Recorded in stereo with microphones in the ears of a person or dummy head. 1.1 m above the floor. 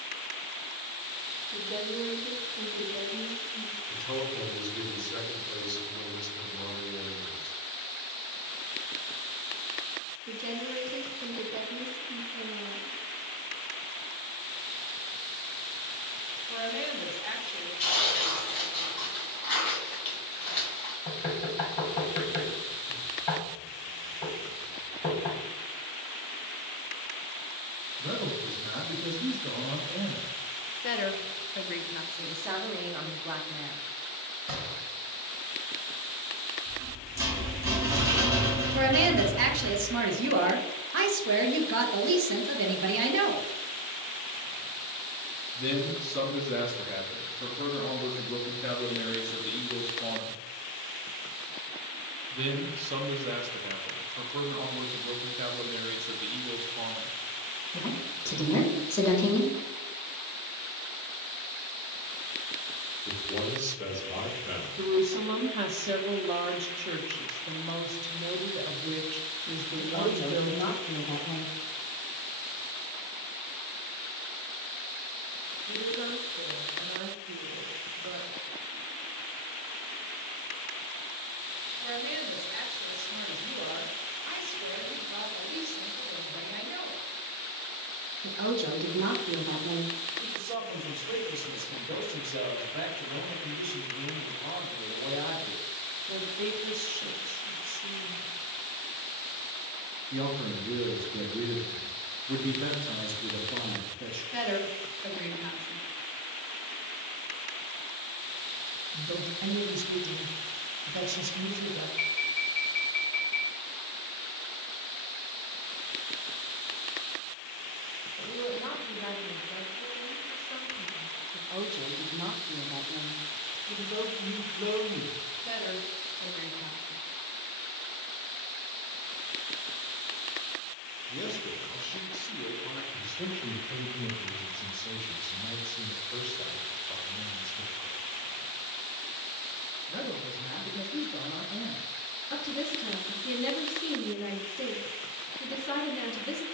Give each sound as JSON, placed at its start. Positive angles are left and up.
{"t": 1.5, "sound": "a woman speaking", "side_deg": -40, "distance_m": 1.4}
{"t": 3.9, "sound": "a man speaking", "side_deg": 5, "distance_m": 1.6}
{"t": 10.3, "sound": "a woman speaking", "side_deg": -40, "distance_m": 0.7}
{"t": 16.5, "sound": "a woman speaking", "side_deg": -5, "distance_m": 1.3}
{"t": 17.8, "sound": "tearing paper", "side_deg": 5, "distance_m": 1.8}
{"t": 21.1, "sound": "knocking", "side_deg": 20, "distance_m": 0.8}
{"t": 28.0, "sound": "a man speaking", "side_deg": -75, "distance_m": 1.2}
{"t": 30.8, "sound": "a woman speaking", "side_deg": 40, "distance_m": 0.5}
{"t": 32.2, "sound": "a woman speaking", "side_deg": -15, "distance_m": 0.7}
{"t": 34.5, "sound": "a gunshot", "side_deg": -35, "distance_m": 1.1}
{"t": 36.7, "sound": "a rattle", "side_deg": -15, "distance_m": 0.6}
{"t": 38.7, "sound": "a woman speaking", "side_deg": -65, "distance_m": 0.9}
{"t": 45.5, "sound": "a man speaking", "side_deg": 25, "distance_m": 1.7}
{"t": 52.3, "sound": "a man speaking", "side_deg": -35, "distance_m": 0.7}
{"t": 57.7, "sound": "a woman speaking", "side_deg": 15, "distance_m": 1.1}
{"t": 63.0, "sound": "a man speaking", "side_deg": -15, "distance_m": 1.6}
{"t": 64.8, "sound": "a woman speaking", "side_deg": -30, "distance_m": 0.7}
{"t": 69.8, "sound": "a woman speaking", "side_deg": 15, "distance_m": 0.8}
{"t": 75.7, "sound": "a woman speaking", "side_deg": -55, "distance_m": 0.8}
{"t": 81.8, "sound": "a woman speaking", "side_deg": -55, "distance_m": 1.4}
{"t": 88.2, "sound": "a woman speaking", "side_deg": -55, "distance_m": 0.9}
{"t": 90.2, "sound": "a man speaking", "side_deg": -80, "distance_m": 1.4}
{"t": 96.1, "sound": "a woman speaking", "side_deg": -40, "distance_m": 0.8}
{"t": 100.1, "sound": "a man speaking", "side_deg": -25, "distance_m": 0.8}
{"t": 104.3, "sound": "a woman speaking", "side_deg": 5, "distance_m": 2.0}
{"t": 108.9, "sound": "a man speaking", "side_deg": -65, "distance_m": 0.8}
{"t": 112.0, "sound": "an alarm", "side_deg": -35, "distance_m": 1.4}
{"t": 118.2, "sound": "a woman speaking", "side_deg": 15, "distance_m": 0.9}
{"t": 121.3, "sound": "a woman speaking", "side_deg": -25, "distance_m": 0.6}
{"t": 123.7, "sound": "a man speaking", "side_deg": -75, "distance_m": 1.2}
{"t": 125.5, "sound": "a woman speaking", "side_deg": -50, "distance_m": 1.5}
{"t": 131.1, "sound": "a man speaking", "side_deg": 20, "distance_m": 0.7}
{"t": 132.9, "sound": "a man speaking", "side_deg": 5, "distance_m": 1.0}
{"t": 139.9, "sound": "a man speaking", "side_deg": 25, "distance_m": 1.9}
{"t": 142.3, "sound": "a woman speaking", "side_deg": 25, "distance_m": 1.9}